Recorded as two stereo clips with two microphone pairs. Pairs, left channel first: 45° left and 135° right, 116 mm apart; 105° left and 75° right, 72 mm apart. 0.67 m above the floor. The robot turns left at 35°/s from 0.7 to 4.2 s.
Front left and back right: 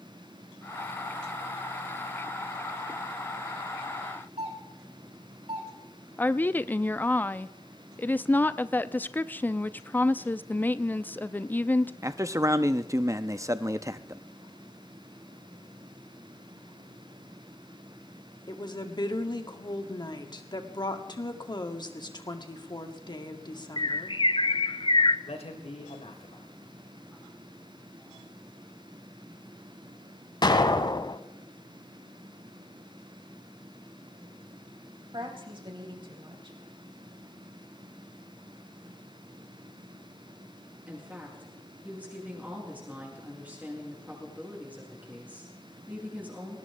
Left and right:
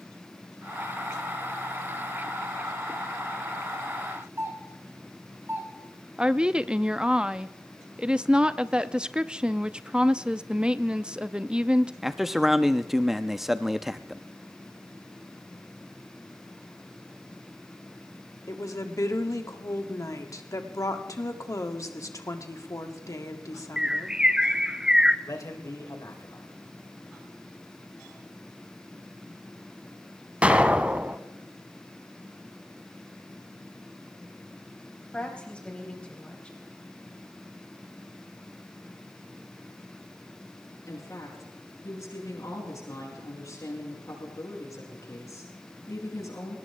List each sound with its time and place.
4.4 s a doorbell: 125° right, 3 m
6.2 s a woman speaking: 5° right, 0.5 m
12.0 s a man speaking: 155° right, 0.6 m
18.5 s a woman speaking: 85° left, 1.8 m
23.8 s a bird: 10° left, 0.5 m
25.3 s a man speaking: 70° left, 3 m
30.4 s an explosion: straight ahead, 1.0 m
35.1 s a woman speaking: straight behind, 4 m
40.9 s a woman speaking: 150° left, 7 m